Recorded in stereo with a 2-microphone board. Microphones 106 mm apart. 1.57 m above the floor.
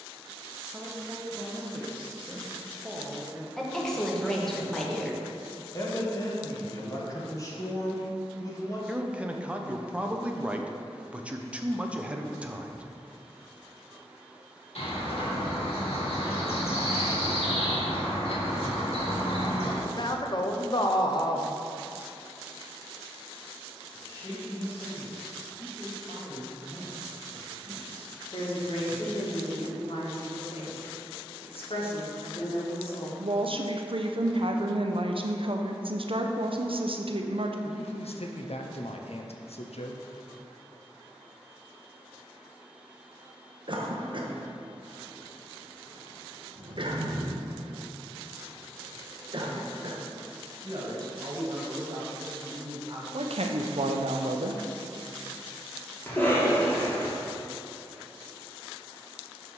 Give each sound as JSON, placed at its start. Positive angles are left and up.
{"t": 0.7, "sound": "a woman speaking", "side_deg": -10, "distance_m": 0.8}
{"t": 3.6, "sound": "a woman speaking", "side_deg": 5, "distance_m": 1.1}
{"t": 5.7, "sound": "a man speaking", "side_deg": 30, "distance_m": 1.4}
{"t": 8.9, "sound": "a man speaking", "side_deg": -10, "distance_m": 0.6}
{"t": 14.8, "sound": "a bird", "side_deg": 65, "distance_m": 1.8}
{"t": 19.9, "sound": "a man speaking", "side_deg": 45, "distance_m": 0.6}
{"t": 23.9, "sound": "a man speaking", "side_deg": 20, "distance_m": 2.5}
{"t": 28.3, "sound": "a woman speaking", "side_deg": 65, "distance_m": 1.5}
{"t": 33.2, "sound": "a woman speaking", "side_deg": -60, "distance_m": 0.5}
{"t": 37.6, "sound": "a man speaking", "side_deg": 75, "distance_m": 0.7}
{"t": 43.7, "sound": "a cough", "side_deg": -50, "distance_m": 0.9}
{"t": 50.6, "sound": "a man speaking", "side_deg": -50, "distance_m": 1.4}
{"t": 53.1, "sound": "a man speaking", "side_deg": -75, "distance_m": 0.6}
{"t": 56.1, "sound": "a cough", "side_deg": 20, "distance_m": 2.0}